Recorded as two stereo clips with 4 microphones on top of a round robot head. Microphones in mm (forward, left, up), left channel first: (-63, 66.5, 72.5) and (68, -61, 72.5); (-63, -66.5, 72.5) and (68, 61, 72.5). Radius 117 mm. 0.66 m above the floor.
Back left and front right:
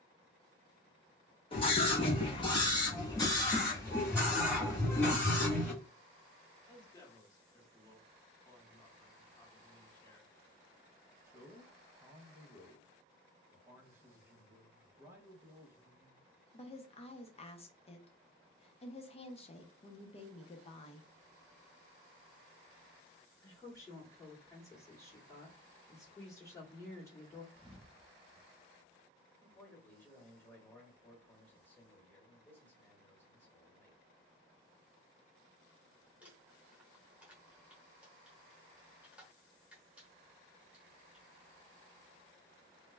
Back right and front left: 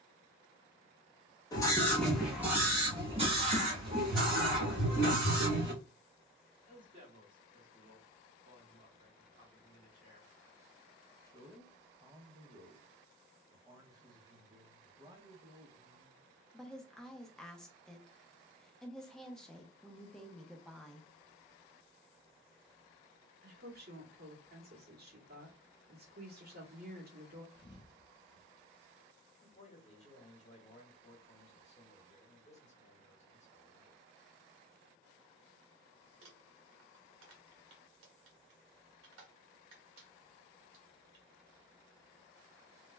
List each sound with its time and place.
1.5 s a scream: 170° left, 1.0 m; by 5.7 s 50° left, 2 m
6.7 s a man speaking: 70° left, 1.7 m
11.3 s a man speaking: 15° left, 0.8 m
16.5 s a woman speaking: 140° left, 0.7 m
23.4 s a woman speaking: 65° left, 1.8 m
27.5 s a thud: 110° right, 1.0 m
29.4 s a man speaking: 150° right, 1.3 m
36.2 s crumpling: 40° left, 1.0 m